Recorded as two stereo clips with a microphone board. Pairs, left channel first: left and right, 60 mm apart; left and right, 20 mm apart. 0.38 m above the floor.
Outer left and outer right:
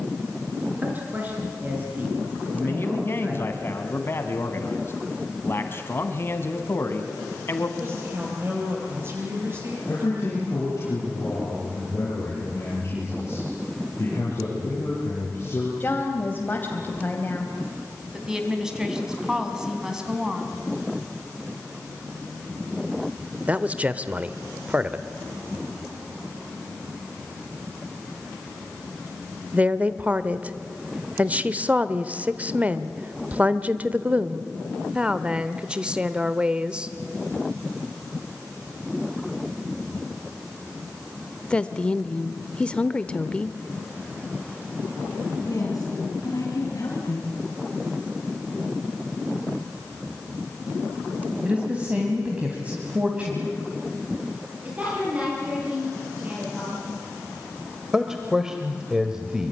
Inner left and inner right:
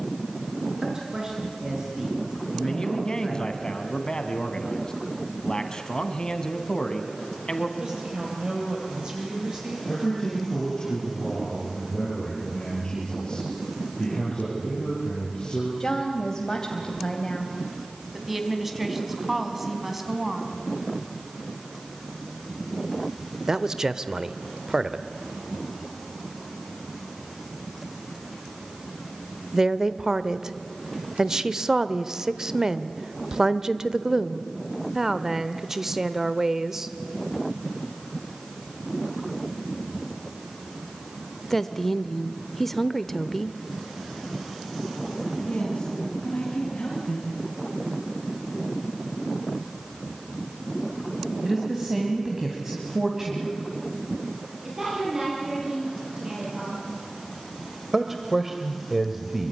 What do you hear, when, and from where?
0.8 s a man speaking: 30° right (ahead or behind), 6 m
2.5 s a man speaking: 40° left (ahead or behind), 2.5 m
7.8 s a woman speaking: 40° right (ahead or behind), 9.5 m
9.9 s a man speaking: 45° left (ahead or behind), 8.5 m
15.8 s a woman speaking: 30° left (ahead or behind), 2.5 m
18.1 s a woman speaking: 10° right (ahead or behind), 3.5 m
23.5 s a man speaking: 25° right (ahead or behind), 1.0 m
29.5 s a woman speaking: 25° right (ahead or behind), 0.9 m
35.0 s a woman speaking: 15° right (ahead or behind), 0.8 m
41.5 s a woman speaking: 15° left (ahead or behind), 0.8 m
45.4 s a woman speaking: 60° left (ahead or behind), 5 m
51.4 s a woman speaking: 20° right (ahead or behind), 2.5 m
54.6 s a woman speaking: 25° right (ahead or behind), 10 m
57.9 s a man speaking: 10° right (ahead or behind), 1.4 m